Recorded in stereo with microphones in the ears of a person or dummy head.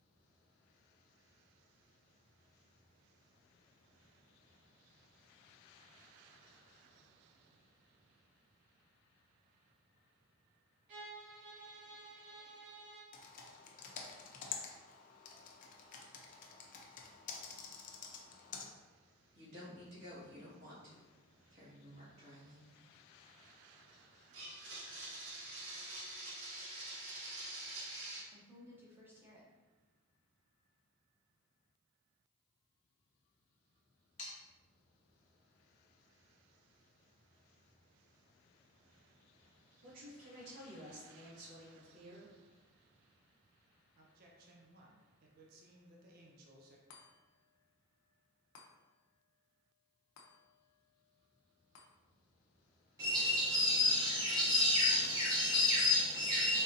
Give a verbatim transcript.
You don't need to go if you don't want to. Karen remarked dryly. From whom did you first hear it? What truth can I tell you? Asked the man, swelling with fear. Objection one. It would seem that the angels are...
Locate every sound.
10.9 s a violin: 35° right (ahead or behind), 0.8 m
13.1 s typing on a keyboard: 40° left (ahead or behind), 0.6 m
19.4 s a woman speaking: 55° right (ahead or behind), 1.8 m
24.3 s a blender: 60° right (ahead or behind), 1.0 m
28.3 s a woman speaking: 10° right (ahead or behind), 0.8 m
34.2 s sawing: 35° left (ahead or behind), 0.7 m
39.8 s a woman speaking: 75° right (ahead or behind), 1.5 m
44.0 s a man speaking: 50° right (ahead or behind), 0.6 m
46.9 s a chime: 75° left (ahead or behind), 0.7 m
53.0 s a bird: 25° right (ahead or behind), 1.7 m